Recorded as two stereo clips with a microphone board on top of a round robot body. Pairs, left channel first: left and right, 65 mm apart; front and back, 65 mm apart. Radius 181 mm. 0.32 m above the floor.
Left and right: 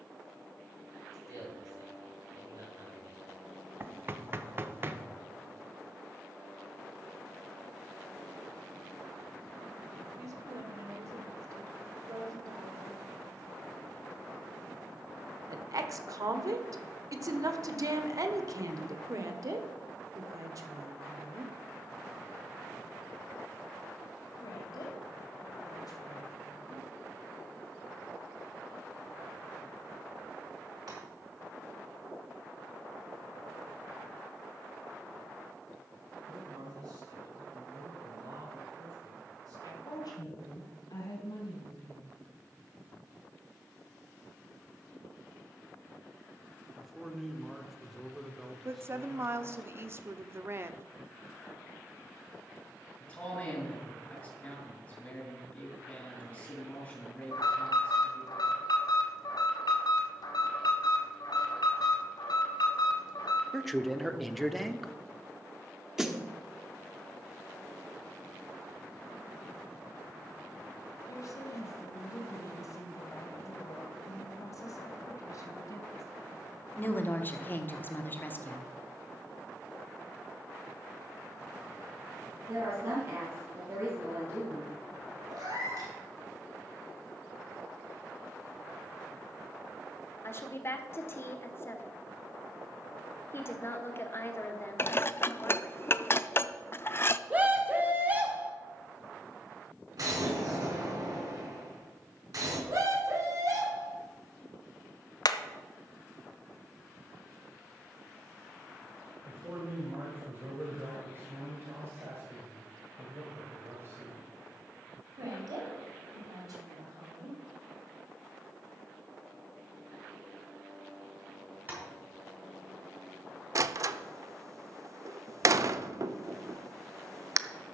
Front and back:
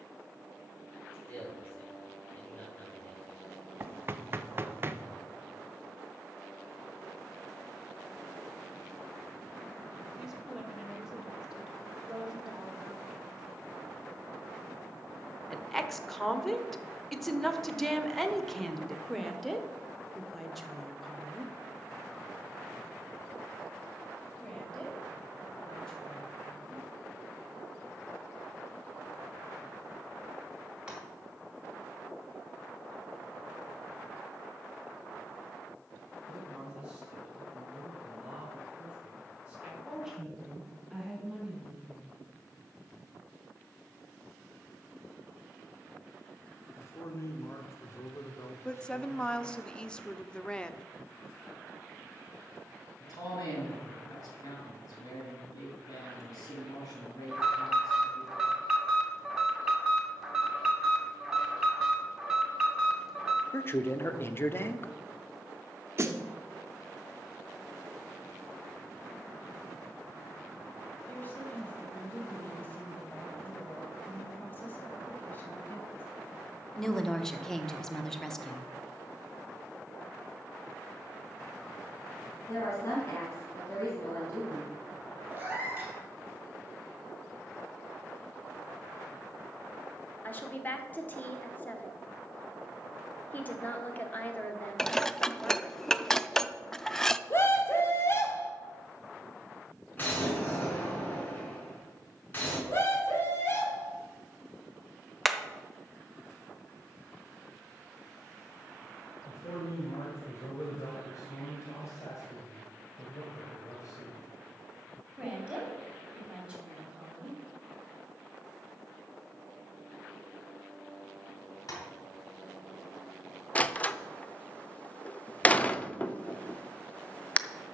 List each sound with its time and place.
1.1 s a man speaking: 65° right, 6.5 m
3.8 s knocking: 135° right, 0.9 m
10.2 s a woman speaking: 100° right, 2.5 m
15.5 s a woman speaking: 85° right, 1.5 m
19.1 s a woman speaking: 90° right, 1.3 m
24.4 s a woman speaking: 75° left, 3 m
30.9 s tapping: 105° right, 4 m
36.3 s a man speaking: 105° right, 6.5 m
39.9 s a woman speaking: 100° left, 3 m
46.8 s a man speaking: straight ahead, 2.0 m
48.6 s a woman speaking: 70° right, 1.0 m
53.0 s a man speaking: 25° left, 5 m
57.3 s an alarm: 95° left, 2 m
63.5 s a man speaking: straight ahead, 1.1 m
66.0 s a snare drum: 165° right, 1.5 m
71.1 s a woman speaking: 60° left, 3 m
76.8 s a woman speaking: 75° left, 1.5 m
82.4 s a woman speaking: 45° right, 4 m
85.3 s a cat meowing: 115° right, 3.5 m
90.2 s a woman speaking: 55° left, 1.9 m
94.8 s dishes clattering: 75° left, 0.7 m
97.3 s a scream: 35° right, 2 m
100.0 s an explosion: 65° right, 4.5 m
102.7 s a scream: 50° right, 4.5 m
105.2 s hammering: 90° left, 1.0 m
109.2 s a man speaking: 40° right, 2.5 m
115.2 s a woman speaking: 110° right, 3.5 m
121.7 s tapping: 30° right, 4.5 m
123.5 s a door slam: 65° right, 0.8 m